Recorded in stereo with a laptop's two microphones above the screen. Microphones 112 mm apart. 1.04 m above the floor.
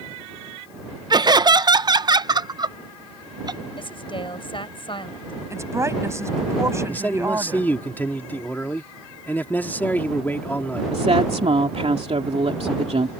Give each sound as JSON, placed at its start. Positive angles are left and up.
{"t": 1.1, "sound": "laughter", "side_deg": -35}
{"t": 3.7, "sound": "a woman speaking", "side_deg": 50}
{"t": 5.5, "sound": "a woman speaking", "side_deg": -25}
{"t": 6.9, "sound": "a man speaking", "side_deg": 15}
{"t": 10.9, "sound": "a woman speaking", "side_deg": -60}